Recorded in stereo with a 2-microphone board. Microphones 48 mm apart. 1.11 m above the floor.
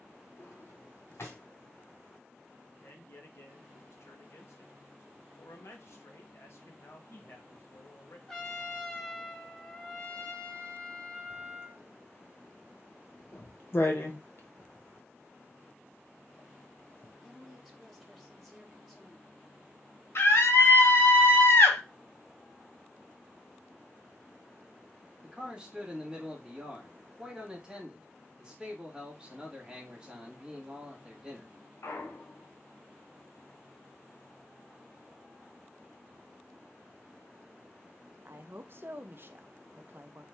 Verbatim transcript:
And yet again, he was turned against him. For a magistrate asked him how he happened to know already. Writing. Emily expressed her sincere concern. The car stood in the middle of the yard, quite unattended, the stable helps and other hangers-on being all at their dinner. I hope so, Michelle, replied one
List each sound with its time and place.
0.4 s a drawer: 60° left (ahead or behind), 2.5 m
2.8 s a man speaking: 60° left (ahead or behind), 1.4 m
8.3 s a trumpet: 10° left (ahead or behind), 1.2 m
11.3 s writing: 50° left (ahead or behind), 1.2 m
17.2 s a woman speaking: 5° left (ahead or behind), 1.5 m
20.1 s a scream: 55° left (ahead or behind), 1.3 m
25.2 s a man speaking: 20° right (ahead or behind), 1.5 m
31.8 s a clunk: 60° left (ahead or behind), 0.9 m
36.1 s writing: 45° left (ahead or behind), 1.0 m
38.2 s a woman speaking: 50° right (ahead or behind), 0.5 m